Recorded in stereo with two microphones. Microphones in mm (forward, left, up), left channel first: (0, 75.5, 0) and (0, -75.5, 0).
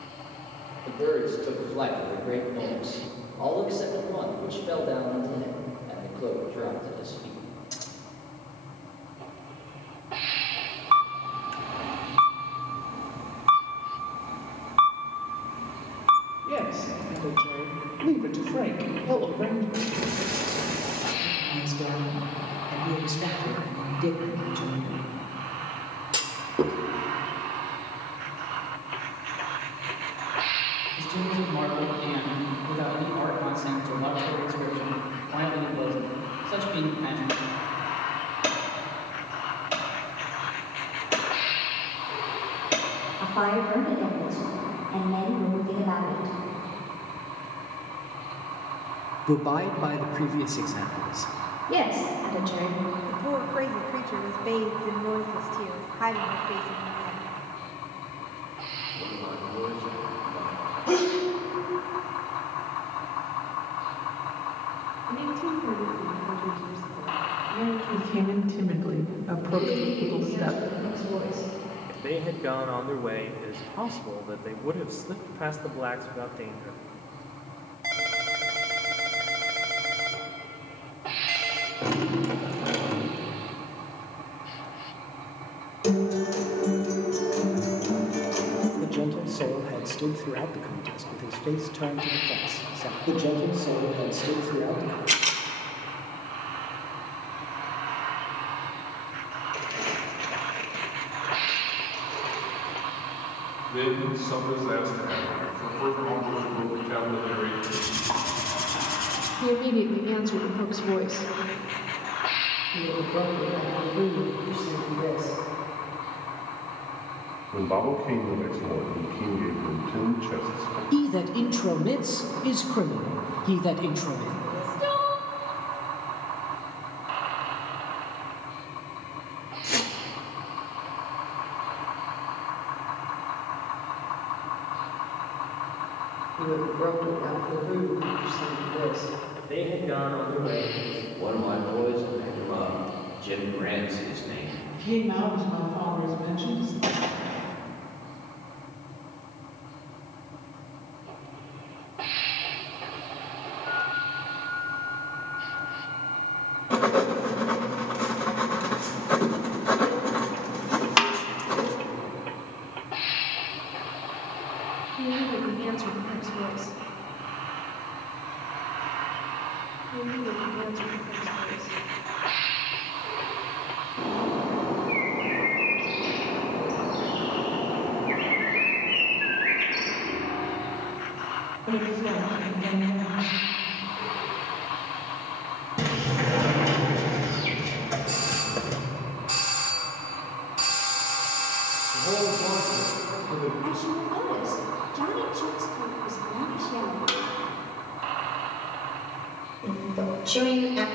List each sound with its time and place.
0.8 s a man speaking: 5° left (ahead or behind), 3 m
7.7 s scissors: 25° left (ahead or behind), 1.0 m
10.9 s a camera shutter: 40° right (ahead or behind), 0.6 m
16.4 s a woman speaking: 55° right (ahead or behind), 1.9 m
19.7 s crumpling: 70° right (ahead or behind), 0.8 m
21.2 s a woman speaking: 60° right (ahead or behind), 2 m
26.1 s a clunk: 30° right (ahead or behind), 0.5 m
31.0 s a man speaking: 80° right, 2 m
37.3 s a clunk: 50° right (ahead or behind), 2 m
43.2 s a woman speaking: 25° left (ahead or behind), 1.9 m
49.3 s a man speaking: 20° left (ahead or behind), 0.5 m
51.7 s a woman speaking: 30° right (ahead or behind), 2 m
53.1 s a woman speaking: 20° right (ahead or behind), 0.6 m
59.0 s a man speaking: 35° right (ahead or behind), 1.6 m
60.9 s a sneeze: 10° left (ahead or behind), 1.4 m
65.1 s a woman speaking: 50° right (ahead or behind), 1.7 m
67.9 s a woman speaking: 15° right (ahead or behind), 1.0 m
69.6 s a woman speaking: 35° right (ahead or behind), 3 m
71.9 s a man speaking: 15° right (ahead or behind), 0.5 m
77.8 s a ringtone: 20° right (ahead or behind), 0.6 m
81.8 s dripping: 20° right (ahead or behind), 1.0 m
85.8 s a guitar: 45° left (ahead or behind), 1.1 m
88.8 s a man speaking: centre (ahead or behind), 0.5 m
93.1 s a man speaking: 60° right (ahead or behind), 1.5 m
95.1 s a camera shutter: 50° right (ahead or behind), 0.7 m
99.5 s crumpling: 25° right (ahead or behind), 1.0 m
103.7 s a man speaking: 10° right (ahead or behind), 3 m
107.6 s cutlery clinking: 70° left (ahead or behind), 0.9 m
109.4 s a woman speaking: 25° left (ahead or behind), 0.6 m
112.7 s a woman speaking: 30° left (ahead or behind), 1.7 m
117.5 s a man speaking: 10° right (ahead or behind), 1.3 m
120.9 s a man speaking: 30° left (ahead or behind), 0.5 m
124.4 s crying: 20° right (ahead or behind), 0.9 m
129.6 s a whoosh: 75° left (ahead or behind), 0.5 m
136.4 s a woman speaking: 20° left (ahead or behind), 3 m
139.3 s a man speaking: 10° right (ahead or behind), 2 m
141.2 s a man speaking: 20° right (ahead or behind), 3 m
144.7 s a woman speaking: 45° right (ahead or behind), 3.5 m
146.8 s a gunshot: 50° right (ahead or behind), 0.5 m
153.6 s a flute: 65° right (ahead or behind), 0.8 m
156.7 s writing: 10° left (ahead or behind), 0.9 m
161.0 s a snare drum: 5° right (ahead or behind), 0.6 m
165.0 s a woman speaking: centre (ahead or behind), 1.3 m
169.9 s a woman speaking: 50° right (ahead or behind), 1.9 m
174.0 s a bird: 30° left (ahead or behind), 1.9 m
180.1 s a piano: 55° right (ahead or behind), 1.4 m
181.7 s a woman speaking: 55° right (ahead or behind), 2.5 m
185.8 s a sliding door: 20° right (ahead or behind), 0.9 m
188.1 s a doorbell: 55° right (ahead or behind), 2 m
191.9 s a man speaking: 15° left (ahead or behind), 2.5 m
193.6 s a woman speaking: 40° right (ahead or behind), 2.0 m
197.1 s a snare drum: 35° left (ahead or behind), 1.2 m
199.6 s chewing: centre (ahead or behind), 1.1 m